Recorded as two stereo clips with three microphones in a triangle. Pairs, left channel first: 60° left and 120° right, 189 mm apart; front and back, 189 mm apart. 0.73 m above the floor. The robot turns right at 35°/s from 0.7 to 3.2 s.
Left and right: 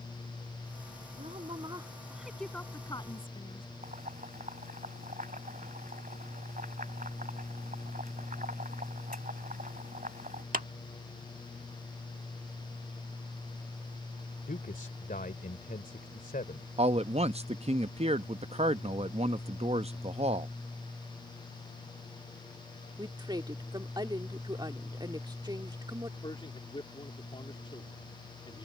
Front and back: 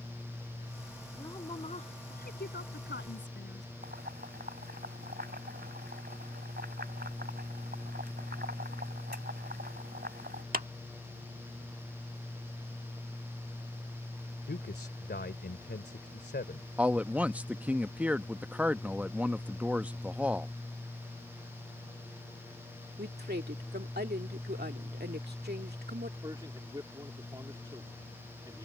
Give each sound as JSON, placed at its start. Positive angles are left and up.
{"t": 1.2, "sound": "a woman speaking", "azimuth_deg": -70}
{"t": 3.8, "sound": "boiling", "azimuth_deg": -160}
{"t": 10.5, "sound": "a clap", "azimuth_deg": -150}
{"t": 14.5, "sound": "a man speaking", "azimuth_deg": 20}
{"t": 16.8, "sound": "a man speaking", "azimuth_deg": -105}
{"t": 23.0, "sound": "a woman speaking", "azimuth_deg": 175}
{"t": 26.2, "sound": "a man speaking", "azimuth_deg": 115}